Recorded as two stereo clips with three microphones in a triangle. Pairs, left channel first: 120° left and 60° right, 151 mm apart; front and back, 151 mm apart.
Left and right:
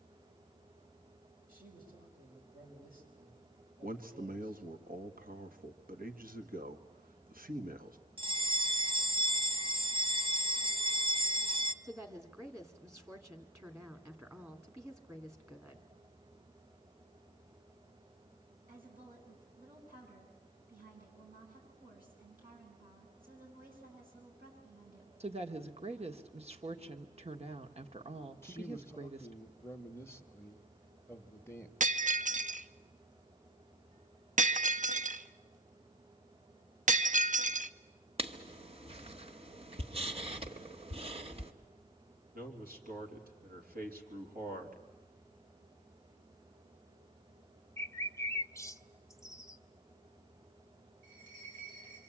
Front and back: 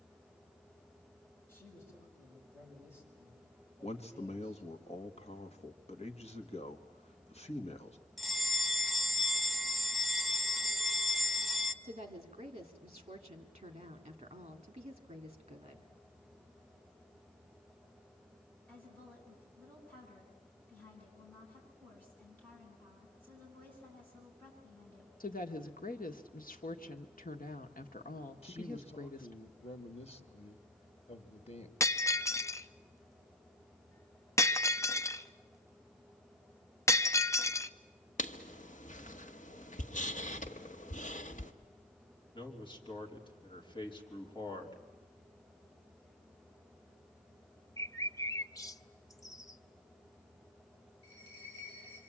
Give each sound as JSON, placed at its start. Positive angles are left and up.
{"t": 1.5, "sound": "a man speaking", "azimuth_deg": -75, "distance_m": 6.0}
{"t": 3.8, "sound": "a man speaking", "azimuth_deg": -45, "distance_m": 1.6}
{"t": 8.2, "sound": "a bell", "azimuth_deg": -90, "distance_m": 1.0}
{"t": 11.8, "sound": "a woman speaking", "azimuth_deg": -130, "distance_m": 2.5}
{"t": 18.7, "sound": "a woman speaking", "azimuth_deg": -80, "distance_m": 9.5}
{"t": 25.2, "sound": "a woman speaking", "azimuth_deg": -15, "distance_m": 1.5}
{"t": 28.4, "sound": "a man speaking", "azimuth_deg": 40, "distance_m": 1.0}
{"t": 31.8, "sound": "breaking glass", "azimuth_deg": -70, "distance_m": 0.7}
{"t": 38.2, "sound": "writing", "azimuth_deg": -20, "distance_m": 1.4}
{"t": 42.3, "sound": "a man speaking", "azimuth_deg": -55, "distance_m": 3.5}
{"t": 47.8, "sound": "a bird", "azimuth_deg": 55, "distance_m": 0.7}
{"t": 51.0, "sound": "a bell", "azimuth_deg": -120, "distance_m": 8.5}